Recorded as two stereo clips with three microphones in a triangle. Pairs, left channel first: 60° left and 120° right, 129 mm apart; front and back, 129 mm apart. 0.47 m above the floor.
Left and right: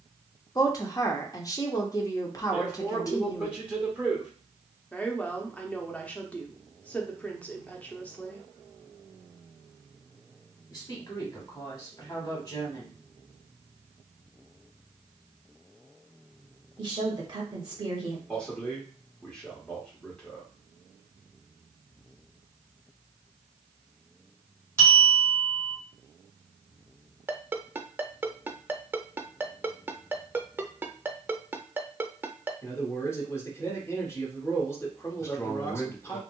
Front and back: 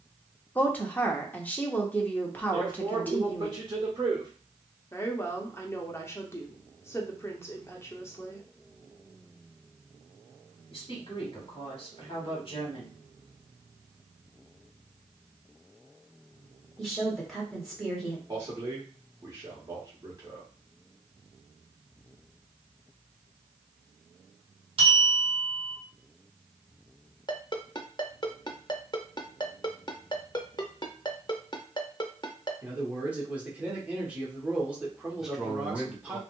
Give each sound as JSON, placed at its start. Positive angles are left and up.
{"t": 0.6, "sound": "a woman speaking", "azimuth_deg": 60, "distance_m": 0.7}
{"t": 2.5, "sound": "a man speaking", "azimuth_deg": 170, "distance_m": 1.6}
{"t": 4.9, "sound": "a woman speaking", "azimuth_deg": 5, "distance_m": 0.7}
{"t": 10.7, "sound": "a woman speaking", "azimuth_deg": 15, "distance_m": 1.6}
{"t": 16.8, "sound": "a woman speaking", "azimuth_deg": -90, "distance_m": 1.0}
{"t": 18.3, "sound": "a man speaking", "azimuth_deg": 140, "distance_m": 1.2}
{"t": 24.8, "sound": "a bell", "azimuth_deg": 180, "distance_m": 1.9}
{"t": 27.3, "sound": "a ringtone", "azimuth_deg": -45, "distance_m": 0.6}
{"t": 32.6, "sound": "a man speaking", "azimuth_deg": 110, "distance_m": 1.1}
{"t": 35.2, "sound": "a man speaking", "azimuth_deg": 100, "distance_m": 0.8}